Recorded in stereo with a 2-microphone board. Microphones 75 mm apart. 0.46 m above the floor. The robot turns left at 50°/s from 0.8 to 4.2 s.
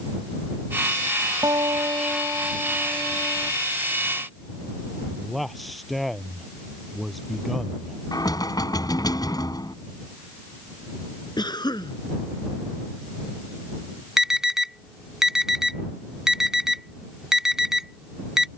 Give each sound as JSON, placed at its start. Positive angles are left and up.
{"t": 1.4, "sound": "a guitar", "azimuth_deg": -95}
{"t": 5.2, "sound": "a man speaking", "side_deg": 0}
{"t": 8.1, "sound": "knocking", "side_deg": 60}
{"t": 11.4, "sound": "a cough", "side_deg": 70}
{"t": 14.2, "sound": "an alarm", "side_deg": -5}